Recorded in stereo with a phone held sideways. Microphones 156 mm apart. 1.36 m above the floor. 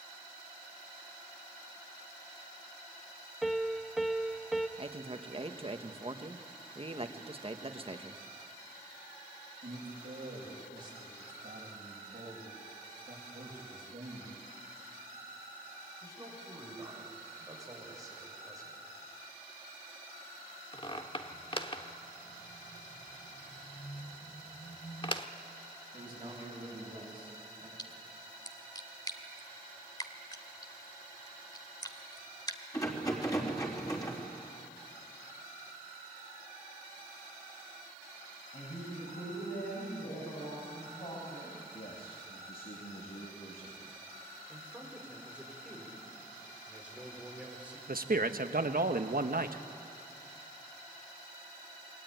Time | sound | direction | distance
3.4 | a piano | centre (ahead or behind) | 0.9 m
4.8 | a man speaking | 35° right (ahead or behind) | 1.3 m
9.6 | a man speaking | 55° right (ahead or behind) | 8.5 m
16.0 | a man speaking | 20° right (ahead or behind) | 7 m
20.7 | a squeak | 35° left (ahead or behind) | 1.1 m
25.9 | a man speaking | 25° right (ahead or behind) | 9.5 m
27.8 | a splash | 25° left (ahead or behind) | 1.5 m
32.7 | a rattle | 20° left (ahead or behind) | 3.5 m
38.5 | a woman speaking | 65° left (ahead or behind) | 8 m
41.7 | a man speaking | 65° left (ahead or behind) | 2.5 m
44.5 | a man speaking | 10° right (ahead or behind) | 5.5 m
47.9 | a man speaking | 65° right (ahead or behind) | 1.2 m